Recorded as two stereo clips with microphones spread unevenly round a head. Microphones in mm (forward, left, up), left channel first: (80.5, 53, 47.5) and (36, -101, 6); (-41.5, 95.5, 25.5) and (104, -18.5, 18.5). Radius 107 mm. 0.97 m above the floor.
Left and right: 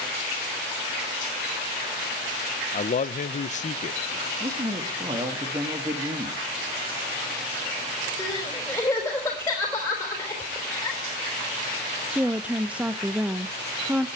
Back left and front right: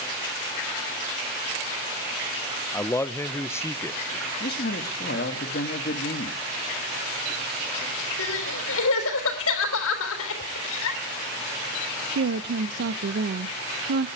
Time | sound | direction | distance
2.7 | a man speaking | 75° left | 0.7 m
4.4 | a man speaking | 175° right | 1.6 m
8.2 | crying | 155° left | 4 m
12.1 | a woman speaking | 35° right | 0.6 m